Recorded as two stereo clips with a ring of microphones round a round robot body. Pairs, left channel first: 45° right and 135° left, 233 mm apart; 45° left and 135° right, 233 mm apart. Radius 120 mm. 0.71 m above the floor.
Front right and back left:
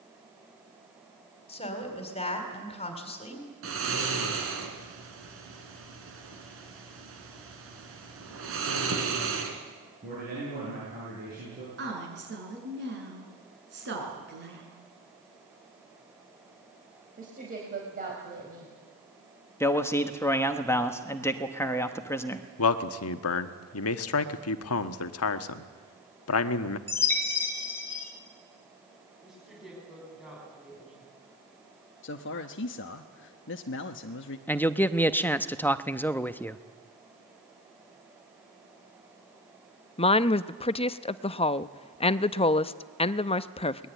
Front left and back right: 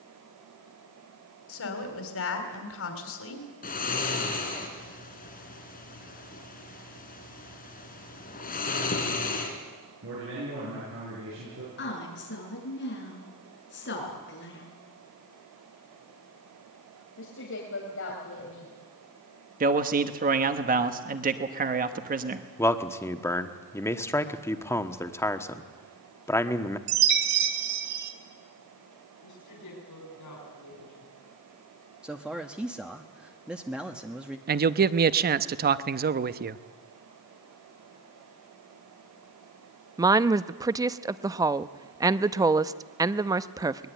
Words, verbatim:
So it was that unconsciously. I'm solid now. Solid glad. Mister Dick looked doubtfully at me. Gil will see to throwing out the balance, and Dick will carry off the prisoner. Well, continued Byrne, you may strike a few poems that are tiresome, but I mean the... Mister Dick looked doubtfully at me. So far as he saw, Miss Mallinson was... Re and you'll give me a chance to talk things over with you. Mine was the prettiest of the whole, and the tallest, and the most perfect.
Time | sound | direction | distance
1.5 | a woman speaking | 20° left | 3 m
3.6 | snoring | 100° left | 3.5 m
10.0 | a man speaking | 170° right | 9.5 m
11.8 | a woman speaking | 90° left | 7 m
17.2 | a woman speaking | 80° left | 4 m
19.6 | a man speaking | 120° right | 1.2 m
22.6 | a man speaking | 35° right | 1.1 m
26.9 | a chime | 125° right | 2.5 m
29.2 | a woman speaking | 45° left | 5.5 m
32.0 | a man speaking | 50° right | 0.9 m
34.5 | a man speaking | 125° right | 0.7 m
40.0 | a woman speaking | 75° right | 0.6 m